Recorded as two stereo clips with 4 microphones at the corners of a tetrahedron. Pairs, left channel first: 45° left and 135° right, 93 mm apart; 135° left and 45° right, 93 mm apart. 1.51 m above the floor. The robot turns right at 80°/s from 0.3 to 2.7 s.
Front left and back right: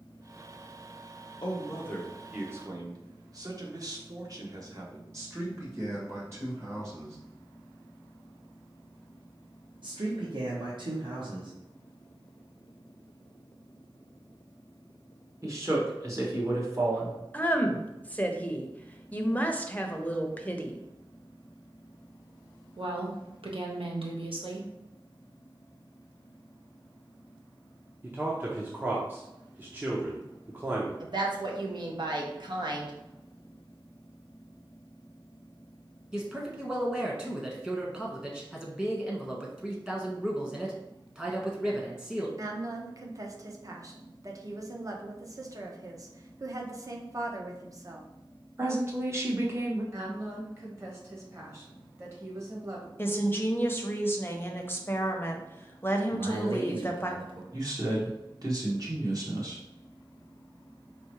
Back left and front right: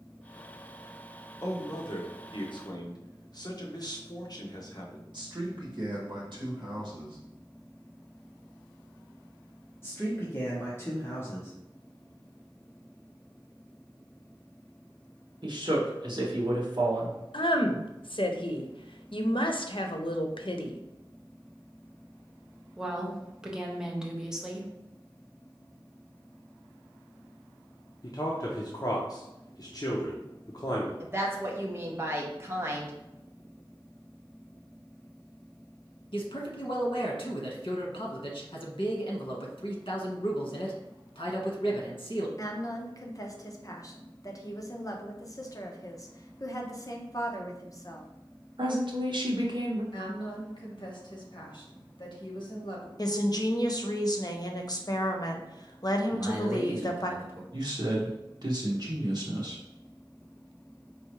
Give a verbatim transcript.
"Oh, Mother," he exclaimed, "such a misfortune has happened." The street began by two houses. The street began by two houses. He shook as if he would have fallen. Um, said he, you must have a little pity. Well, began the man dubiously. He talked of his crops, his children, the climate. That's what you mean by kind. He is perfectly well aware, too, that Fyodor Pavlovich has a big envelope with three thousand rubles in it, tied up with ribbon and sealed. Amnon confessed his passion, that he was in love with a sister of his, who had the same father with himself. Presently she became... Amnon confessed his passion, that he was in love. His ingenious reasoning and experiment led him to believe that by... You said disingenuousness.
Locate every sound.
1.4 s a man speaking: 75° left, 1.0 m; by 5.0 s 175° left, 1.0 m
5.1 s a man speaking: 75° right, 1.5 m
9.8 s a man speaking: 160° right, 0.9 m
15.4 s a man speaking: 80° right, 1.3 m
17.3 s a woman speaking: 115° left, 0.6 m
22.8 s a woman speaking: 130° right, 1.0 m
28.0 s a man speaking: 165° left, 0.6 m
31.0 s a woman speaking: 105° right, 0.8 m
36.1 s a man speaking: 145° left, 1.2 m
42.4 s a woman speaking: straight behind, 0.7 m
48.6 s a woman speaking: 75° right, 1.0 m
49.9 s a woman speaking: 165° left, 1.4 m
53.0 s a woman speaking: 105° left, 0.6 m
56.1 s a man speaking: 110° right, 1.2 m
57.5 s a man speaking: 85° right, 1.3 m